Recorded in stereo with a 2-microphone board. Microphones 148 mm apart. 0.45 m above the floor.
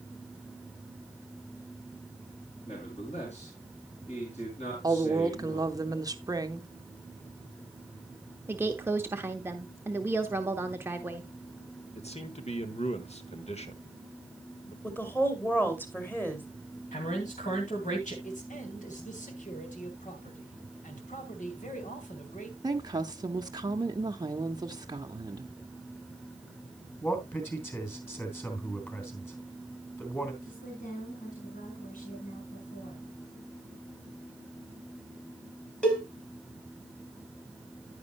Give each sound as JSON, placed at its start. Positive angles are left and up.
{"t": 2.7, "sound": "a man speaking", "side_deg": 55, "distance_m": 4.5}
{"t": 4.8, "sound": "a woman speaking", "side_deg": -25, "distance_m": 0.8}
{"t": 8.5, "sound": "a woman speaking", "side_deg": -15, "distance_m": 0.8}
{"t": 11.9, "sound": "a man speaking", "side_deg": 50, "distance_m": 1.3}
{"t": 14.8, "sound": "a woman speaking", "side_deg": 15, "distance_m": 2.0}
{"t": 16.9, "sound": "a man speaking", "side_deg": 60, "distance_m": 2.5}
{"t": 18.2, "sound": "a man speaking", "side_deg": 65, "distance_m": 2.5}
{"t": 22.6, "sound": "a woman speaking", "side_deg": -25, "distance_m": 0.8}
{"t": 27.0, "sound": "a man speaking", "side_deg": 15, "distance_m": 3.0}
{"t": 30.4, "sound": "a woman speaking", "side_deg": 65, "distance_m": 4.5}
{"t": 35.8, "sound": "a cowbell", "side_deg": 5, "distance_m": 1.8}